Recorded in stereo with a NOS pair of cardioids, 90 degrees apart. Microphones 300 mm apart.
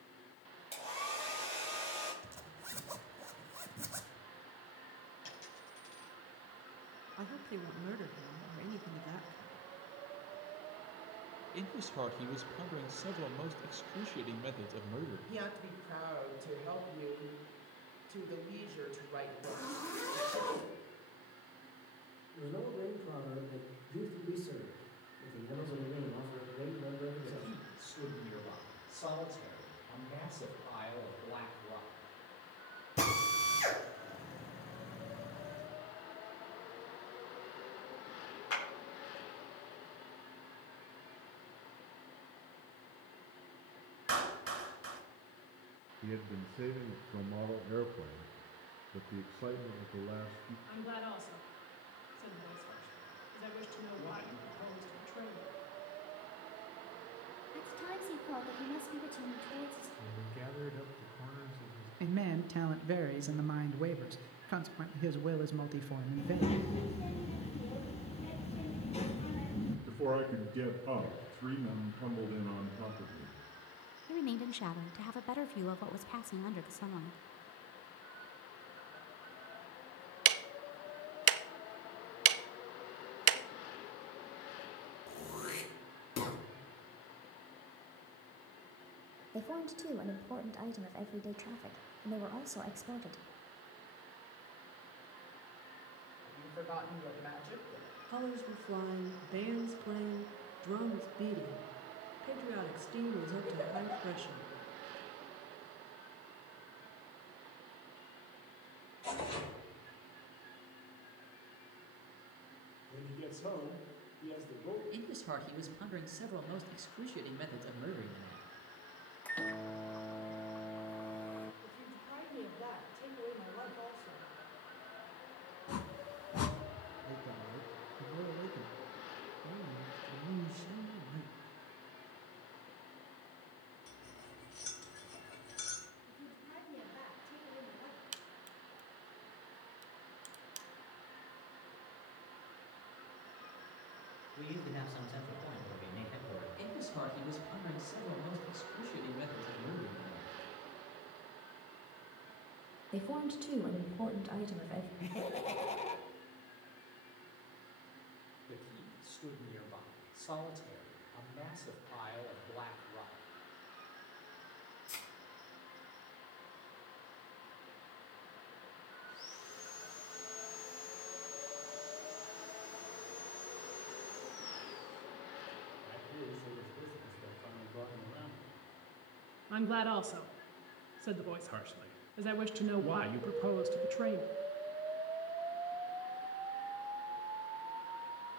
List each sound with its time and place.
0.7 s a hair dryer: 20° left, 3.5 m
2.2 s a zipper: 10° right, 0.8 m
5.2 s a dropped coin: 65° left, 5.5 m
7.2 s a woman speaking: 50° right, 0.9 m
11.5 s a man speaking: 20° right, 0.8 m
15.3 s a woman speaking: 45° right, 2 m
19.4 s a zipper: 10° left, 2 m
22.3 s a man speaking: 15° left, 4.5 m
27.2 s a man speaking: 25° left, 4 m
33.0 s a drill: 20° left, 3 m
38.5 s a clap: 45° left, 3.5 m
44.1 s a clap: 40° right, 2 m
46.0 s a man speaking: 40° right, 0.8 m
50.7 s a woman speaking: 60° left, 2.5 m
57.5 s a woman speaking: 5° left, 2.5 m
60.0 s a man speaking: 5° right, 1.8 m
62.0 s a man speaking: 45° right, 0.8 m
66.2 s a child speaking: 20° left, 1.3 m
69.9 s a man speaking: 20° right, 2 m
74.1 s a woman speaking: 60° left, 0.6 m
80.2 s ticking: 50° right, 0.6 m
85.1 s throat clearing: 55° left, 1.7 m
89.3 s a woman speaking: 10° right, 1.1 m
96.2 s a woman speaking: 5° left, 6.5 m
98.1 s a woman speaking: 45° right, 1.4 m
103.5 s a giggle: 10° right, 3 m
109.0 s tearing paper: 15° left, 5 m
112.9 s a man speaking: 20° left, 3.5 m
114.9 s a man speaking: 45° right, 1.3 m
119.2 s a microwave: 5° left, 0.5 m
121.6 s a woman speaking: 20° left, 6.5 m
125.7 s a whoosh: 50° left, 0.9 m
127.0 s a man speaking: 60° right, 0.8 m
133.9 s cutlery clinking: 45° left, 2.5 m
136.1 s a woman speaking: 30° left, 4 m
138.1 s a crack: 25° right, 0.6 m
144.3 s a man speaking: 35° left, 5 m
146.6 s a man speaking: 60° left, 3 m
152.9 s a woman speaking: 5° right, 2.5 m
155.0 s laughter: 20° left, 1.5 m
158.5 s a man speaking: 15° left, 3 m
164.9 s a thud: 65° left, 2.5 m
169.1 s sawing: 65° left, 2.5 m
175.8 s a man speaking: 10° left, 5 m
179.5 s a woman speaking: 50° right, 0.8 m
183.2 s an explosion: 20° right, 0.8 m